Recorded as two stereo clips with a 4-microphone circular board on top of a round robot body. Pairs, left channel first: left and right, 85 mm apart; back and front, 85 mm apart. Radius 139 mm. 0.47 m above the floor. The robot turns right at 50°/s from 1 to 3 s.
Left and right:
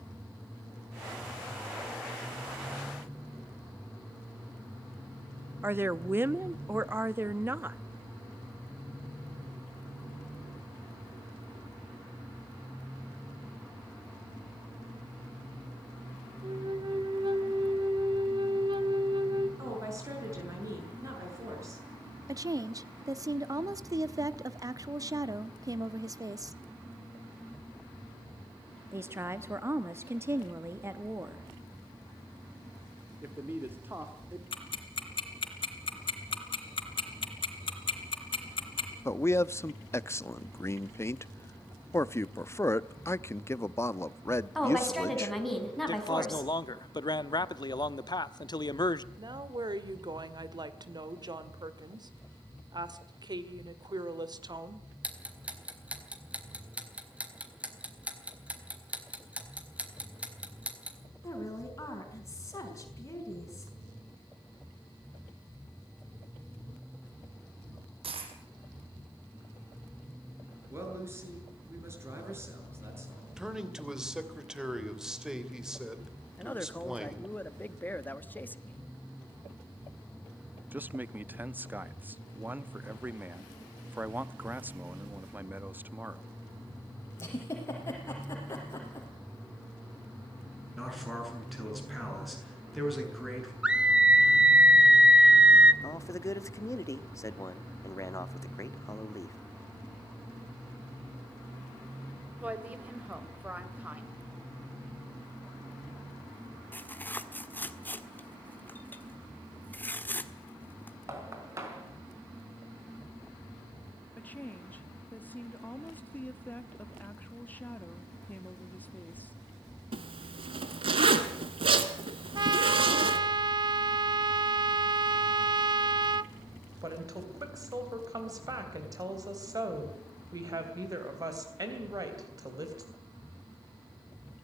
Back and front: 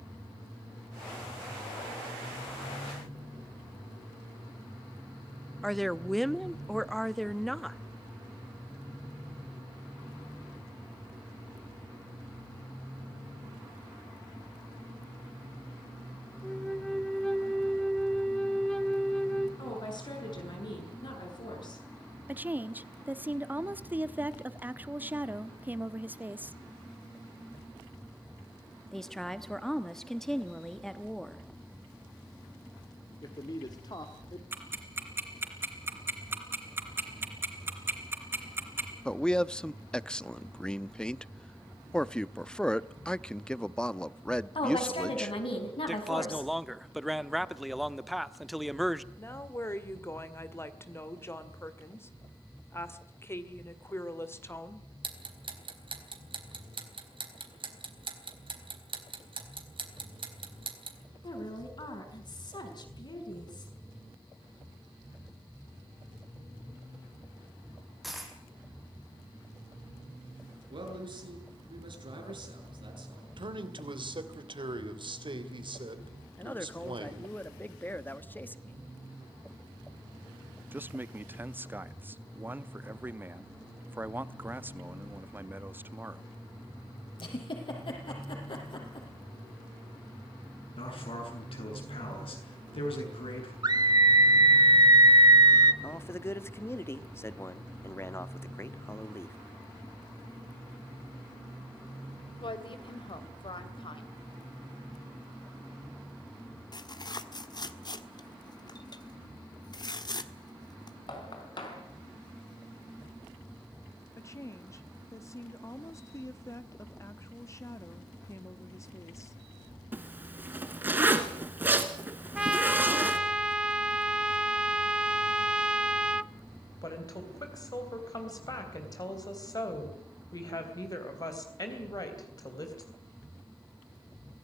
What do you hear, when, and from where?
5.6 s a woman speaking: 95° right, 0.7 m
16.4 s a flute: 100° right, 2.5 m
19.6 s a woman speaking: 145° right, 8 m
22.3 s a woman speaking: 65° right, 1.3 m
28.9 s a woman speaking: 100° right, 1.4 m
33.2 s a man speaking: 150° right, 2.5 m
34.5 s ticking: 65° left, 3.5 m
39.0 s a man speaking: 105° left, 0.8 m
44.5 s a woman speaking: 175° left, 5.5 m
45.9 s a man speaking: 90° left, 1.2 m
49.2 s a woman speaking: 120° right, 2 m
55.0 s ticking: 15° right, 4 m
61.2 s a woman speaking: 145° left, 6 m
68.0 s a dropped coin: 90° right, 4 m
70.7 s a man speaking: 30° right, 7.5 m
73.4 s a man speaking: 10° right, 3 m
76.4 s a man speaking: 135° left, 1.4 m
80.7 s a man speaking: 45° right, 0.7 m
87.2 s a giggle: 150° left, 5.5 m
90.8 s a man speaking: straight behind, 8.5 m
93.6 s a scream: 15° right, 1.4 m
95.8 s a man speaking: 130° left, 1.4 m
102.4 s a woman speaking: 165° right, 3 m
106.7 s tearing paper: 155° left, 1.7 m
111.1 s knocking: 145° right, 4.5 m
114.2 s a woman speaking: 150° left, 1.4 m
119.9 s a zipper: 70° right, 1.5 m
122.3 s a trumpet: 80° right, 0.7 m
126.8 s a woman speaking: 135° right, 3.5 m